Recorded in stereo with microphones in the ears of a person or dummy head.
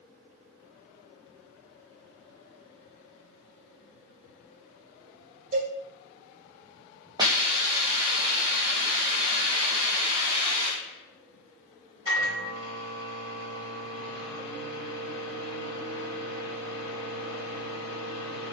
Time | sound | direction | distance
5.5 | a cowbell | 40° right (ahead or behind) | 1.0 m
7.2 | a hiss | 20° right (ahead or behind) | 0.7 m
12.1 | a microwave | 65° left (ahead or behind) | 0.9 m